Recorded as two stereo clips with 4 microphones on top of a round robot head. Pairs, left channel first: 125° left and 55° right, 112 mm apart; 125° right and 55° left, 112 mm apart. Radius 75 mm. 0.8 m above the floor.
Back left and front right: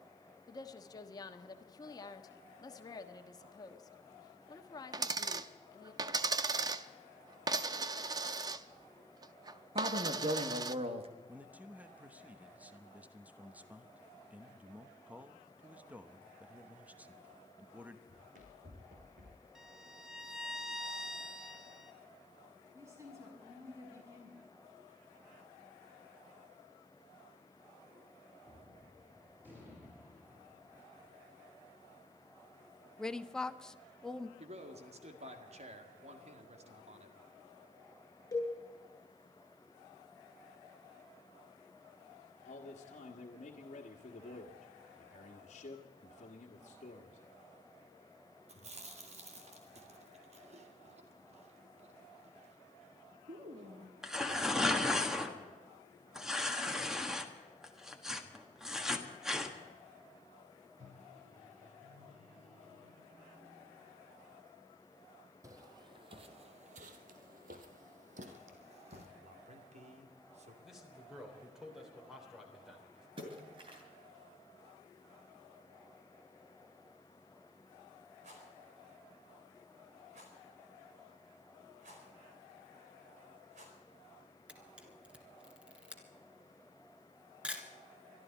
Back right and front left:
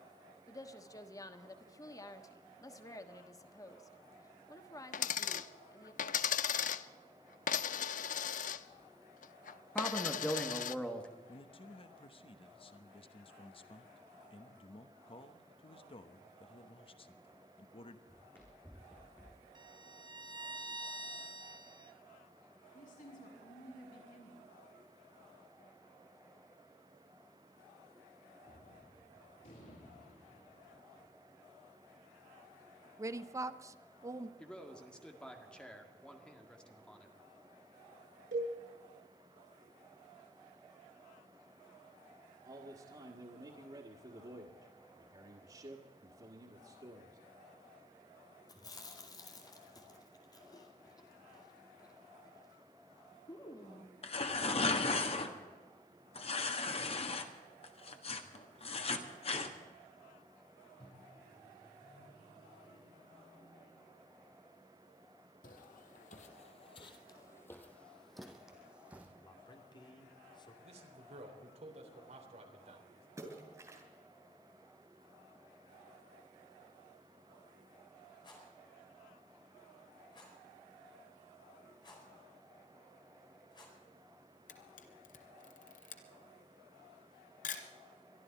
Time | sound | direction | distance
0.5 | a woman speaking | straight behind | 1.4 m
4.9 | a dropped coin | 115° right | 0.6 m
9.8 | a man speaking | 45° right | 1.4 m
11.3 | a man speaking | 130° right | 1.0 m
18.1 | running footsteps | 45° right | 4 m
19.6 | a violin | 30° left | 1.1 m
22.7 | a woman speaking | 120° right | 7 m
28.4 | a gunshot | 130° right | 7.5 m
33.0 | a woman speaking | 45° left | 0.8 m
34.4 | a man speaking | 40° right | 2.0 m
38.3 | a cowbell | 60° left | 7 m
42.5 | a man speaking | 110° left | 1.7 m
48.5 | chewing | 70° right | 2.5 m
54.0 | tearing paper | 140° right | 1.6 m
60.8 | a microwave | 70° right | 5 m
65.4 | footsteps | 120° right | 2.0 m
69.2 | a man speaking | 70° right | 2.5 m
70.6 | a man speaking | 30° left | 3.5 m
73.2 | a splash | 10° right | 2.5 m
78.2 | a rattle | 70° right | 4.5 m
84.5 | a camera shutter | 135° right | 1.8 m